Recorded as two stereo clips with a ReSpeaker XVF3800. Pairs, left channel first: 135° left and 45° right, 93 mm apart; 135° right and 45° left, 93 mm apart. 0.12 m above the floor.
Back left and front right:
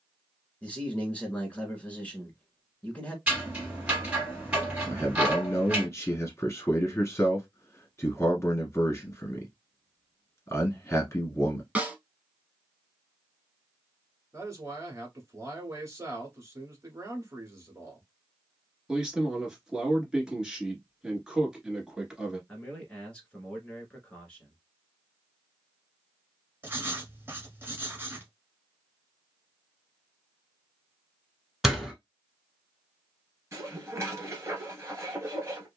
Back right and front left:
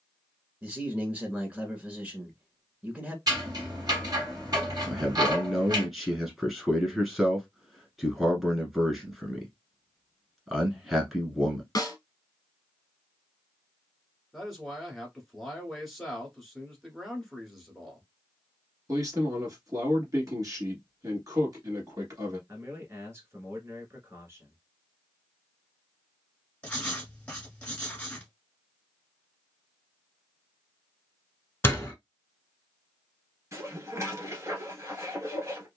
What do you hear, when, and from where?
0.6 s a man speaking: 85° left, 1.4 m
3.3 s scissors: 25° left, 2.5 m
4.9 s a man speaking: 130° left, 1.3 m
11.8 s a snare drum: 115° right, 1.1 m
14.3 s a man speaking: 45° right, 1.3 m
18.9 s a man speaking: 30° left, 1.4 m
22.5 s a man speaking: 70° left, 1.4 m
26.6 s writing: 75° right, 1.5 m
31.6 s a door slam: 130° right, 1.2 m
33.5 s dishes clattering: straight ahead, 1.2 m